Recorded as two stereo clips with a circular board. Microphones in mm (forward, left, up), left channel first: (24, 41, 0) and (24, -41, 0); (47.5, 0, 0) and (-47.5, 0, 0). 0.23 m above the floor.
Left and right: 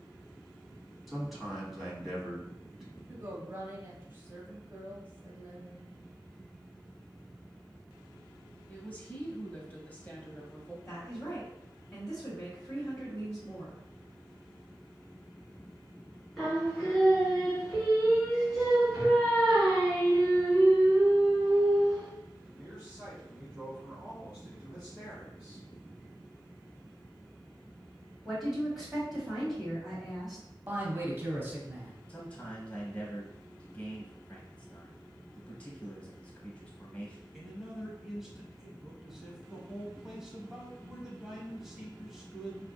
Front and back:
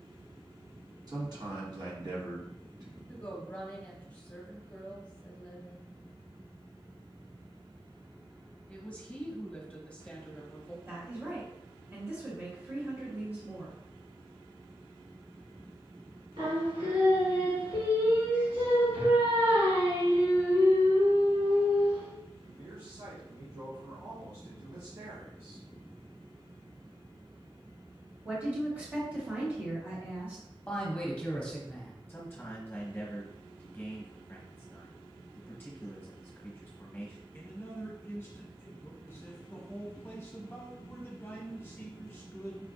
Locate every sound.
1.1 s a man speaking: straight behind, 1.4 m
3.1 s a woman speaking: 60° right, 1.1 m
8.7 s a woman speaking: 55° left, 1.0 m
10.8 s a woman speaking: 155° left, 1.6 m
16.4 s singing: straight behind, 1.9 m
22.4 s a man speaking: 155° right, 1.7 m
28.2 s a woman speaking: 170° right, 1.5 m
30.7 s a woman speaking: 70° right, 1.1 m
32.1 s a man speaking: 35° left, 1.0 m
37.3 s a man speaking: 15° right, 1.1 m